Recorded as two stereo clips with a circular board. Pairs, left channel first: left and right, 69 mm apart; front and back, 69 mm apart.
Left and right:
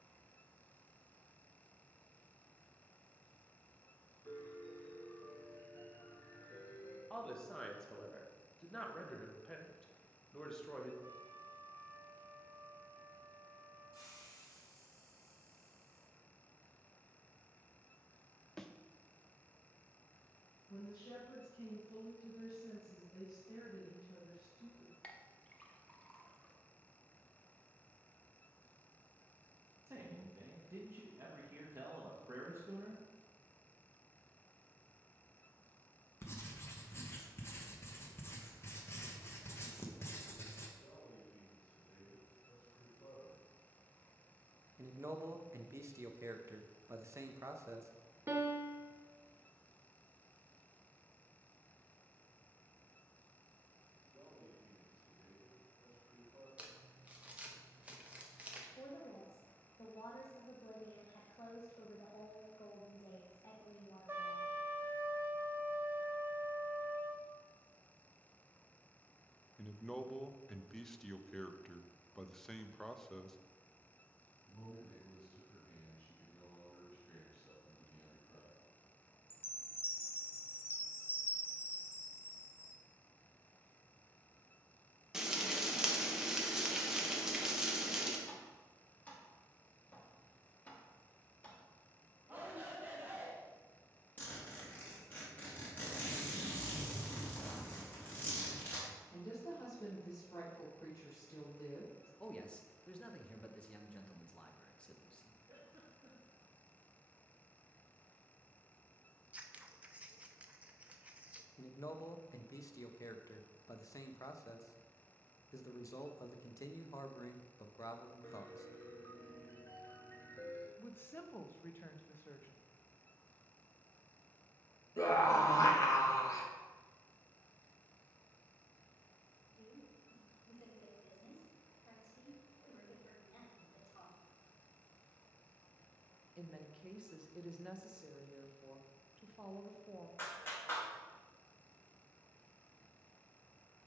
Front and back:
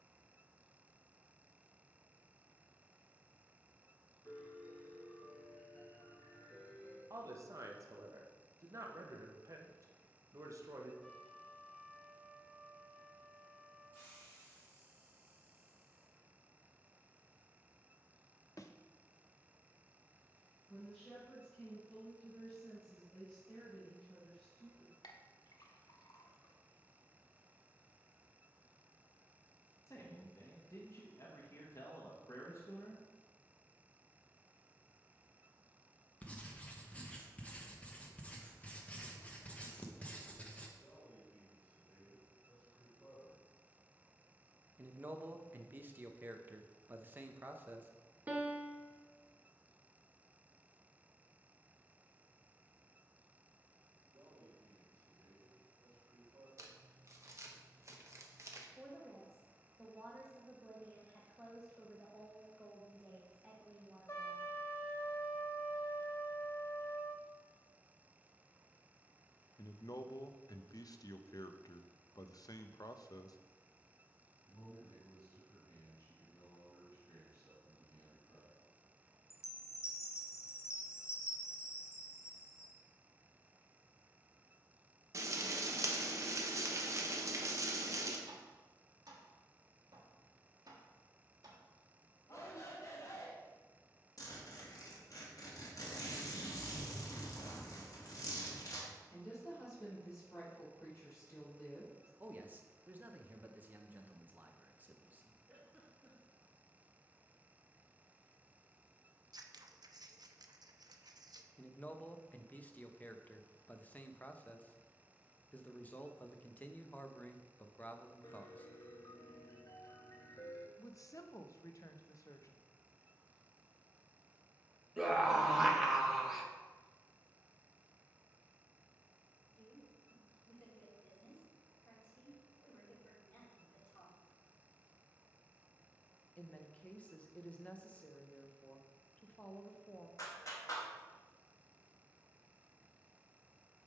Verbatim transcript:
All this science, however, did not render him repentant, nor destroy his When the shepherds came fully to their senses, they stared at each other stupid. Say, Moonface, didn't you ever hear tell of a prairie schooner? It always uses civilians. That's pretty clever. An ignoble and bestial character by the same process. It always uses civilians. That's pretty clever. For the rest, the waters of oblivion had closed over the old golden days at Greenwater Bay. An ignoble and bestial character by the same process. The moment Nicholas took her hand, she could no longer restrain herself and began to cry. And does the husband of this frightful creature still live? Oh, yes. There's nothing here but this young gentleman's library, said Lucy. An ignoble and bestial character, by the same process, is the result of the continued harboring of groveling thoughts. Would simples return to the surgeon? You? You think we have business? Betsy, we were good for nothing but talk. In many cases, it is necessary, therefore, to follow the form.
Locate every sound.
4.2 s a piano: 40° left, 3 m
7.1 s a woman speaking: 165° left, 0.9 m
11.0 s a trumpet: 85° right, 0.7 m
13.9 s a hiss: 60° left, 2.5 m
18.6 s a thud: 10° left, 0.5 m
20.7 s a woman speaking: 75° left, 3.5 m
25.0 s a clink: 15° left, 0.8 m
29.9 s a man speaking: 40° right, 1.1 m
36.2 s writing: 60° left, 0.9 m
40.8 s a man speaking: 60° left, 2.5 m
44.8 s a man speaking: 125° right, 0.7 m
48.3 s a piano: 125° right, 0.7 m
54.1 s a man speaking: 145° right, 2.5 m
56.6 s crumpling: 155° right, 1.0 m
58.8 s a woman speaking: 100° left, 1.1 m
64.1 s a trumpet: 40° right, 1.3 m
69.6 s a man speaking: 5° left, 0.5 m
74.5 s a man speaking: 15° left, 3 m
79.3 s a chime: 40° left, 1.5 m
85.1 s frying: 170° right, 0.9 m
88.3 s tapping: 160° left, 1.3 m
92.3 s a shout: 30° right, 1.8 m
94.2 s a zipper: 30° left, 2 m
99.1 s a woman speaking: 50° left, 3.5 m
102.2 s a man speaking: 145° left, 0.7 m
105.5 s a giggle: 105° right, 2.5 m
109.3 s scissors: 160° right, 0.5 m
111.6 s a man speaking: 65° left, 0.6 m
118.2 s a piano: 35° left, 1.0 m
120.8 s a woman speaking: 35° left, 0.6 m
125.0 s a scream: 95° left, 1.3 m
129.5 s a woman speaking: 60° left, 2.5 m
136.4 s a woman speaking: 35° right, 0.7 m
140.2 s a clap: 35° left, 1.5 m